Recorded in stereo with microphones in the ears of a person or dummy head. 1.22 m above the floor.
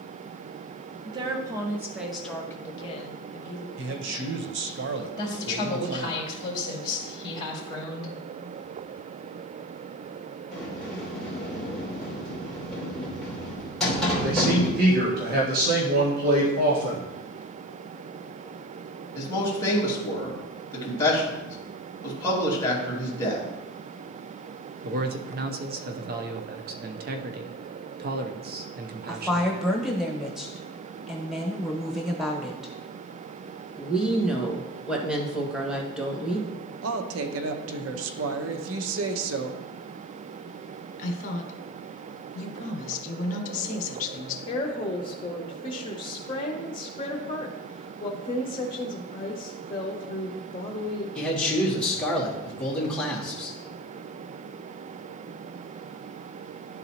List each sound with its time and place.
1.1 s a woman speaking: 25° right (ahead or behind), 1.5 m; by 3.7 s 60° left (ahead or behind), 1.3 m
3.8 s a man speaking: 60° right (ahead or behind), 0.9 m
5.2 s a woman speaking: 35° left (ahead or behind), 2.5 m
10.5 s a sliding door: 5° left (ahead or behind), 2.5 m
14.2 s a man speaking: 55° right (ahead or behind), 1.5 m
19.1 s a man speaking: 20° left (ahead or behind), 2 m
24.8 s a man speaking: 45° right (ahead or behind), 0.6 m
29.1 s a woman speaking: 5° right (ahead or behind), 1.0 m
33.8 s a woman speaking: centre (ahead or behind), 1.6 m
36.8 s a woman speaking: 80° right, 0.9 m
41.0 s a woman speaking: 50° left (ahead or behind), 1.1 m
44.5 s a woman speaking: 25° left (ahead or behind), 0.6 m
51.1 s a man speaking: 10° left (ahead or behind), 2 m